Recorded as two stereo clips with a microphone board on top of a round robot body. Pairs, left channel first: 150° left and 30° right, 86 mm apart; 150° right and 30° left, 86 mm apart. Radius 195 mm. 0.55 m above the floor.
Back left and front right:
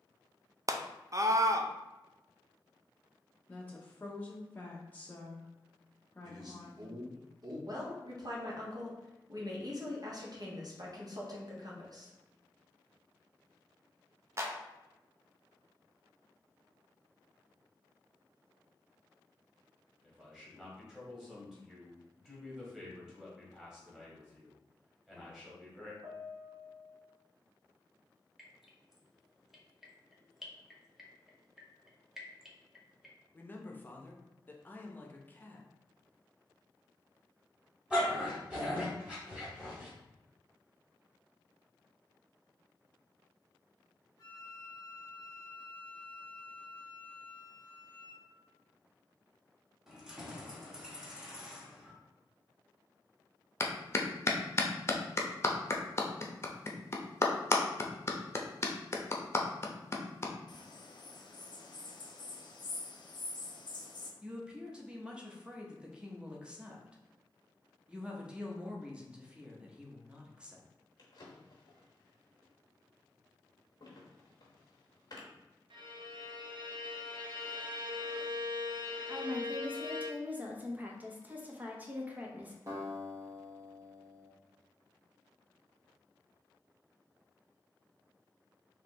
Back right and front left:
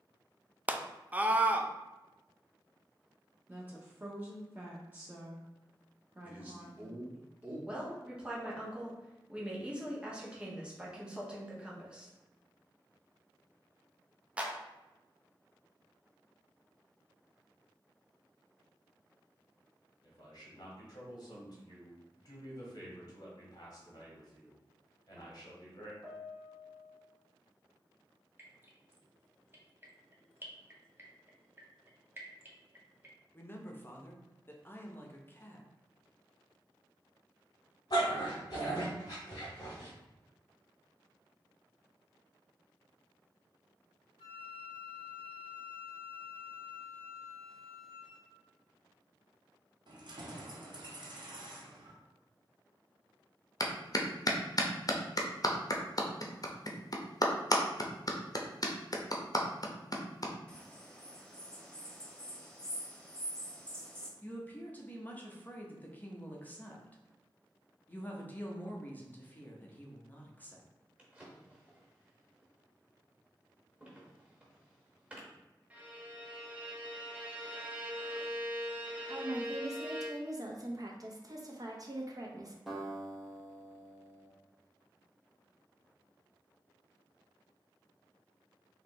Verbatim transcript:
Ah! That's a frozen fact, sir. Cried Martin. Well, replied my uncle, we may easily ascertain this by consulting the compass. If I should not be troublesome to you, do me the favor to let me pass the night with you, and I shall be very... Remember, Father, that I am like a cat. You appear to be much afraid that the king will accept. You have a deal more reason to fear that he will not accept. All my previously obtained results in practice testify to the correctness.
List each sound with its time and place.
0.7 s a scream: 30° right, 0.7 m
3.5 s a woman speaking: 90° left, 1.0 m
6.2 s a man speaking: 35° right, 1.9 m
7.7 s a woman speaking: 45° right, 1.5 m
14.4 s a clap: 35° right, 0.9 m
20.0 s a man speaking: 115° right, 1.9 m
26.0 s a piano: 30° right, 1.2 m
28.4 s dripping: 50° left, 1.3 m
33.3 s a man speaking: 175° right, 1.0 m
37.9 s a dog barking: 110° right, 2 m
44.2 s a flute: 165° right, 0.5 m
49.9 s keys jangling: 50° left, 1.0 m
53.6 s a clap: 165° right, 0.8 m
60.5 s a bird: 130° left, 0.9 m
64.2 s a woman speaking: 100° right, 1.1 m
71.0 s a drawer: 110° left, 1.0 m
75.7 s a violin: 40° right, 0.7 m
79.1 s a woman speaking: 30° left, 1.1 m
82.7 s a guitar: 55° right, 1.6 m